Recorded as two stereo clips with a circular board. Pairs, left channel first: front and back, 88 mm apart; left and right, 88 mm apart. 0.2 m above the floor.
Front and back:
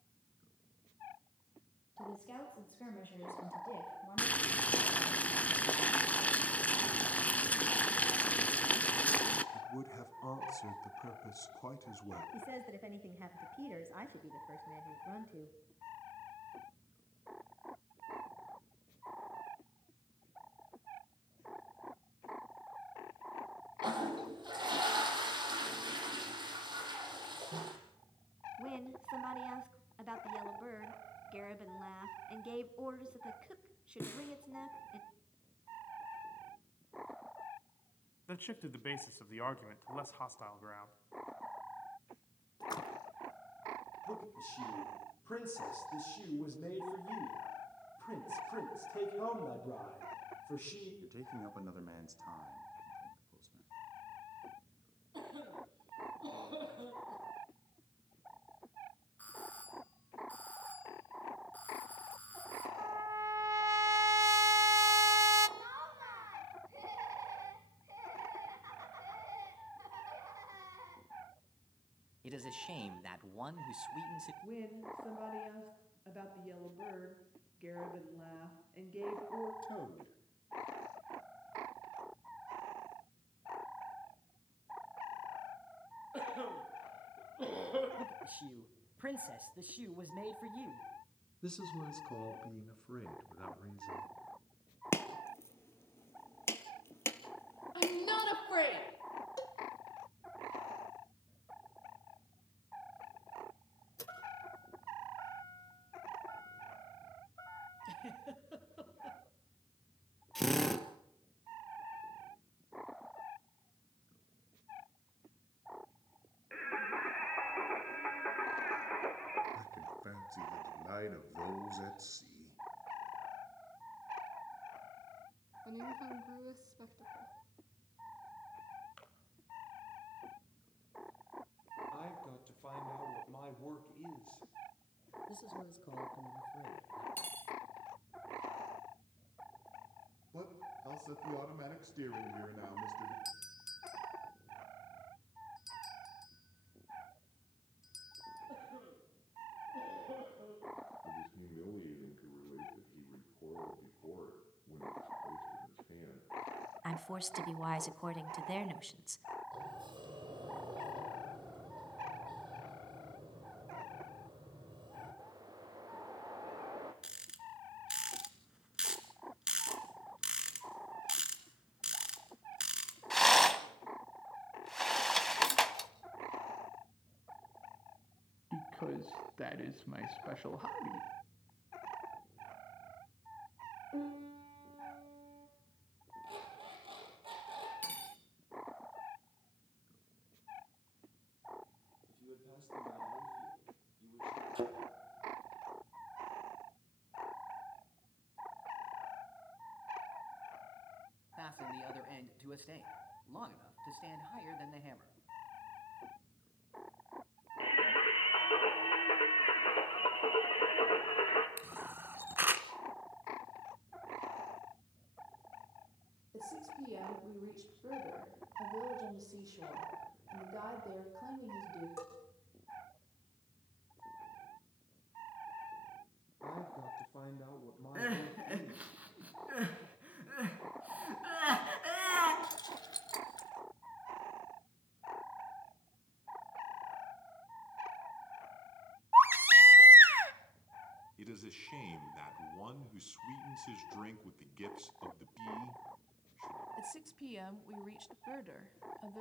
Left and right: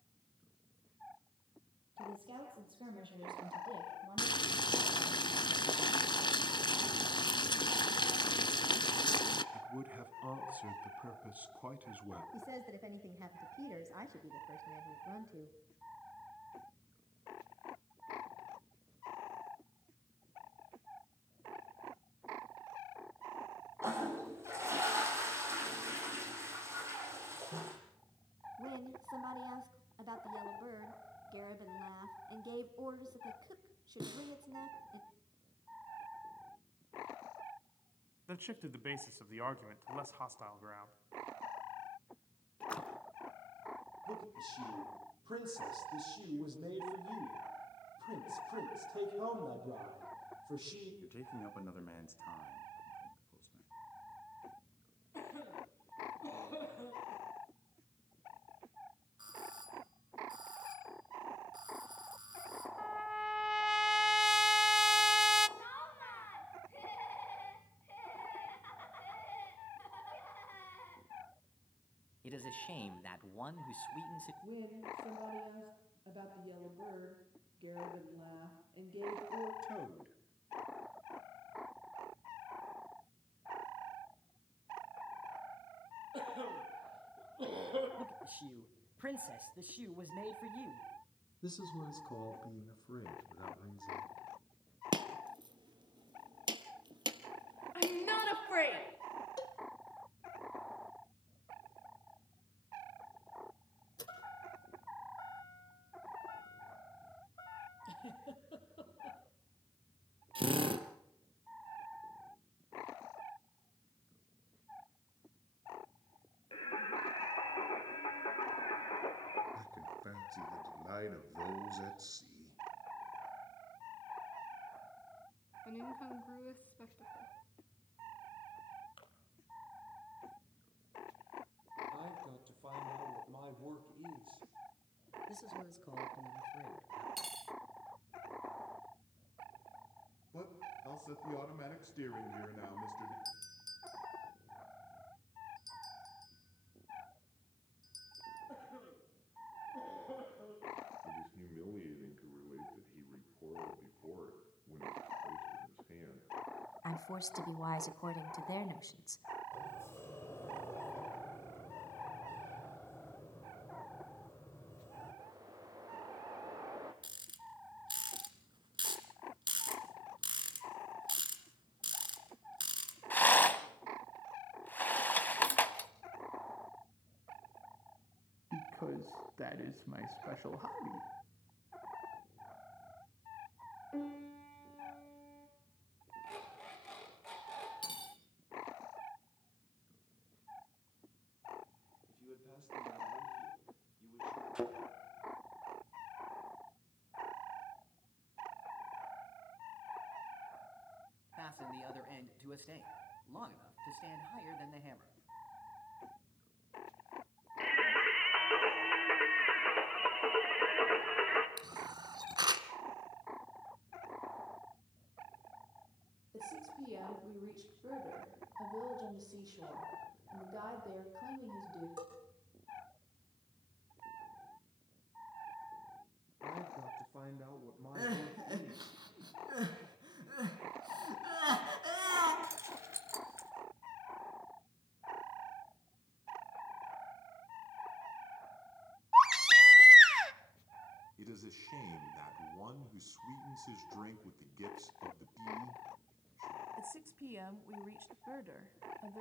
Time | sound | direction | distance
2.0 | a woman speaking | 80° right | 6.5 m
4.2 | boiling | 70° left | 1.0 m
9.5 | a man speaking | 25° right | 2.0 m
12.3 | a woman speaking | 125° right | 1.6 m
23.8 | a toilet flushing | 150° right | 5 m
28.6 | a woman speaking | 105° right | 1.7 m
34.0 | a snare drum | 65° right | 3 m
38.3 | a man speaking | 50° right | 1.2 m
42.6 | a splash | 15° left | 1.8 m
44.1 | a man speaking | 65° right | 9 m
51.0 | a man speaking | 145° left | 1.9 m
55.1 | a cough | 150° left | 6 m
59.2 | a doorbell | 70° right | 4 m
62.8 | a trumpet | 175° right | 0.6 m
65.6 | laughter | 145° left | 1.5 m
72.2 | a man speaking | 120° left | 1.1 m
74.4 | a woman speaking | 105° right | 4.5 m
79.6 | a man speaking | 10° right | 3.5 m
86.1 | a cough | 105° right | 6 m
88.0 | a man speaking | 135° right | 1.4 m
91.4 | a man speaking | 75° left | 2.5 m
94.9 | chopping | 60° right | 1.6 m
97.8 | a shout | 25° left | 4 m
99.4 | a cowbell | 45° left | 1.4 m
104.0 | a chime | 50° left | 4 m
107.8 | a giggle | 90° left | 3 m
110.3 | a drill | 90° right | 2 m
116.5 | singing | 85° left | 2.5 m
119.5 | a man speaking | 135° right | 2.5 m
125.7 | a woman speaking | 155° left | 1.6 m
129.0 | a splash | 80° left | 1.7 m
131.9 | a man speaking | 75° right | 5 m
135.3 | a man speaking | 5° left | 4 m
137.2 | cutlery clinking | 5° left | 0.6 m
140.3 | a man speaking | 140° left | 3.5 m
143.2 | a doorbell | 95° right | 1.9 m
148.5 | a cough | 170° left | 8 m
151.0 | a man speaking | 25° right | 4 m
156.8 | a woman speaking | 90° left | 1.4 m
159.5 | a sliding door | 150° left | 6 m
165.2 | a whoosh | 140° right | 2.5 m
167.0 | a rattle | 100° right | 2 m
173.1 | a rattle | 80° left | 1.4 m
178.5 | a man speaking | 110° right | 1.1 m
183.9 | a piano | straight behind | 5.5 m
186.2 | an alarm clock | 175° left | 8.5 m
187.8 | cutlery clinking | 70° left | 2.5 m
192.1 | a man speaking | 170° right | 5.5 m
194.6 | a thud | 175° right | 3 m
201.4 | a man speaking | 130° right | 1.6 m
207.6 | singing | straight ahead | 3 m
211.6 | a camera shutter | 115° right | 1.4 m
216.3 | a woman speaking | 135° right | 9.5 m
222.0 | a bell | 55° right | 8.5 m
226.4 | a man speaking | 35° right | 2.5 m
227.9 | crying | 110° right | 3 m
232.4 | keys jangling | 35° right | 2 m
239.1 | a baby crying | 165° right | 0.8 m
241.2 | a man speaking | 100° right | 1.8 m
246.8 | a woman speaking | 100° right | 1.2 m